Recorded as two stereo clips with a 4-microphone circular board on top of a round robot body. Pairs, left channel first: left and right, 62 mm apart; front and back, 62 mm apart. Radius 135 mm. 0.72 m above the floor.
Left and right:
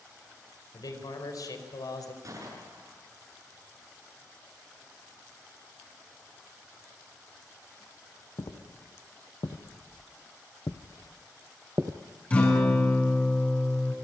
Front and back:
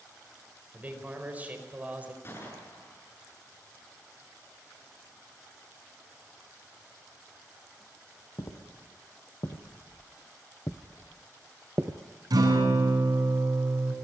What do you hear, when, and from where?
0.7 s a man speaking: 115° left, 4.5 m
2.2 s a gunshot: 55° right, 8 m
8.4 s footsteps: 45° left, 2.5 m; by 12.0 s 135° right, 0.9 m
12.3 s a guitar: 160° left, 9 m